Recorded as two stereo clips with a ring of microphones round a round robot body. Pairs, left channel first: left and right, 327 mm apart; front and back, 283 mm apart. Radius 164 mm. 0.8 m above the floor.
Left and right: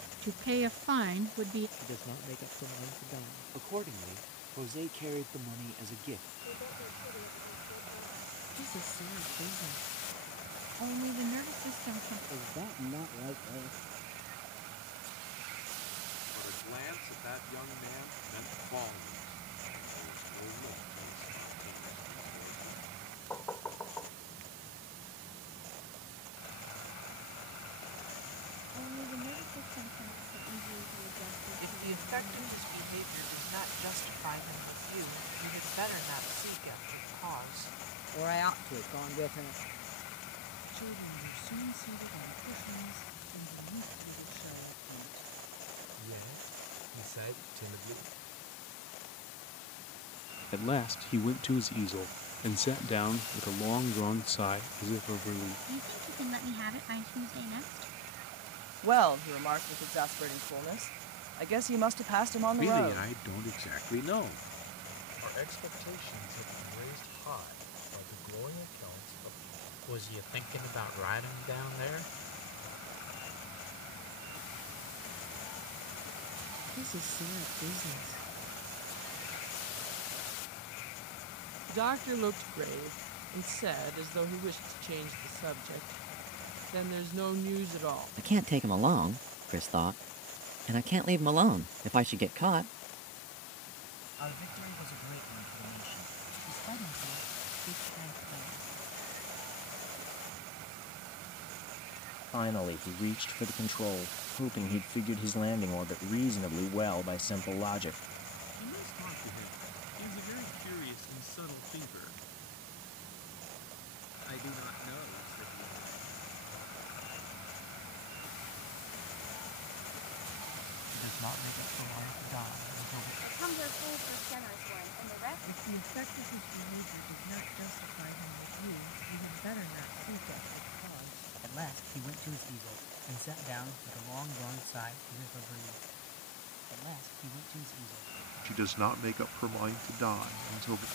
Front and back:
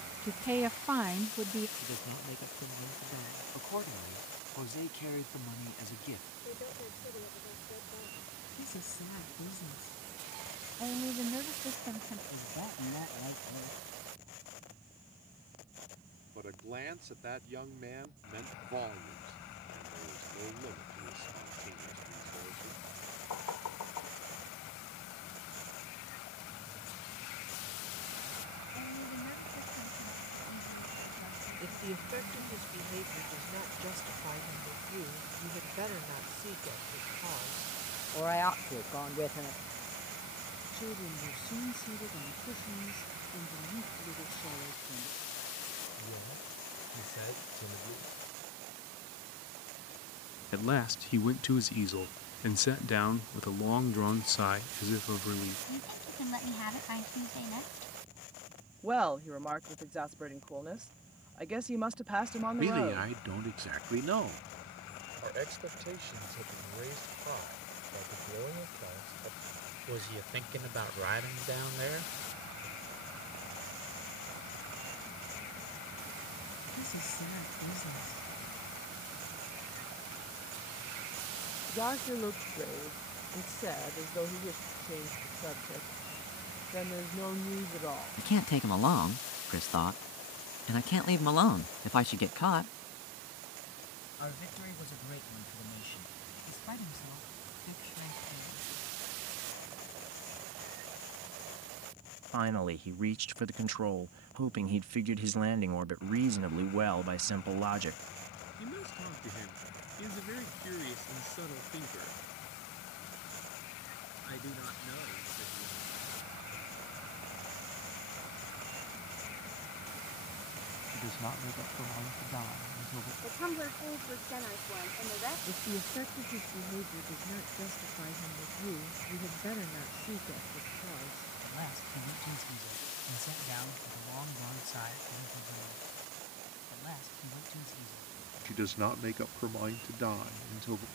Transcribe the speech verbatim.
To pay a fine would be... He does not make up something to die. Accordingly, Jose carried the money as a gift. This is sad business. Only the nervous system can... Is that not like this? But a glance at that young man meant volumes, and there was no limit to his spontaneous resources. Only the nervous system can easily be adjusted. If the effect of his behavior does not justify him with you, you had better not seek it because... Or I ought to have gone with him. Children were soon seated on cushions in the neat little shallow tent. Yes, he said timidly. At last he went to his easel and sat down with a long-drawn sigh as if of relief. Do you think you can let me have it by Tuesday next? Well, he remarked with exasperating coolness, I guess you must have passed him on the road. Really, I don't exactly know. Our expectations have been raised high by the glowing accounts of... Was you thinking about riding down there? This is sad business. The doctor looked grave and sad as though he wished to change the subject. Then there's no news at all. I can't take him along, Chris thought. And I can't leave him alone if I should get caught. Our victory was a great one for the nation. His suddenly, it changed things. Finally, he reached for the control, hoping he'd figured his landing orbit reasonably well by simple logic. You must talk to him. He is a very curious and subtle thinker. I do not know, said he. He does not make up so long to die until the... The tumbler full for centers one, and the rest... If the effect of his behavior does not justify him with you, you had better not seek it with cause. At last, he went to his easel and sat down with a long-drawn sigh as if of relief. At last, he went to his easel. She does not make up her mind to die until the...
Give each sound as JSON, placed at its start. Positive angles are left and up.
{"t": 0.2, "sound": "a woman speaking", "azimuth_deg": -100}
{"t": 1.8, "sound": "a man speaking", "azimuth_deg": 30}
{"t": 3.5, "sound": "a man speaking", "azimuth_deg": -20}
{"t": 6.5, "sound": "a woman speaking", "azimuth_deg": 45}
{"t": 8.6, "sound": "a woman speaking", "azimuth_deg": 25}
{"t": 10.8, "sound": "a woman speaking", "azimuth_deg": -100}
{"t": 12.3, "sound": "a man speaking", "azimuth_deg": -20}
{"t": 16.4, "sound": "a man speaking", "azimuth_deg": 130}
{"t": 23.3, "sound": "knocking", "azimuth_deg": 5}
{"t": 28.7, "sound": "a woman speaking", "azimuth_deg": -20}
{"t": 31.6, "sound": "a woman speaking", "azimuth_deg": -110}
{"t": 38.1, "sound": "a woman speaking", "azimuth_deg": 75}
{"t": 40.6, "sound": "a woman speaking", "azimuth_deg": 75}
{"t": 46.0, "sound": "a man speaking", "azimuth_deg": -50}
{"t": 50.5, "sound": "a man speaking", "azimuth_deg": 20}
{"t": 55.7, "sound": "a woman speaking", "azimuth_deg": -35}
{"t": 58.8, "sound": "a woman speaking", "azimuth_deg": -95}
{"t": 62.6, "sound": "a man speaking", "azimuth_deg": 145}
{"t": 65.2, "sound": "a man speaking", "azimuth_deg": 130}
{"t": 69.9, "sound": "a man speaking", "azimuth_deg": 135}
{"t": 76.7, "sound": "a woman speaking", "azimuth_deg": -20}
{"t": 81.7, "sound": "a woman speaking", "azimuth_deg": -75}
{"t": 88.2, "sound": "a man speaking", "azimuth_deg": -25}
{"t": 94.2, "sound": "a man speaking", "azimuth_deg": 45}
{"t": 96.5, "sound": "a woman speaking", "azimuth_deg": 15}
{"t": 102.3, "sound": "a man speaking", "azimuth_deg": 165}
{"t": 108.6, "sound": "a man speaking", "azimuth_deg": 50}
{"t": 114.3, "sound": "a man speaking", "azimuth_deg": 40}
{"t": 120.9, "sound": "a man speaking", "azimuth_deg": 75}
{"t": 123.2, "sound": "a woman speaking", "azimuth_deg": 80}
{"t": 125.5, "sound": "a woman speaking", "azimuth_deg": 75}
{"t": 131.4, "sound": "a man speaking", "azimuth_deg": 5}
{"t": 136.7, "sound": "a man speaking", "azimuth_deg": -20}
{"t": 138.4, "sound": "a man speaking", "azimuth_deg": -125}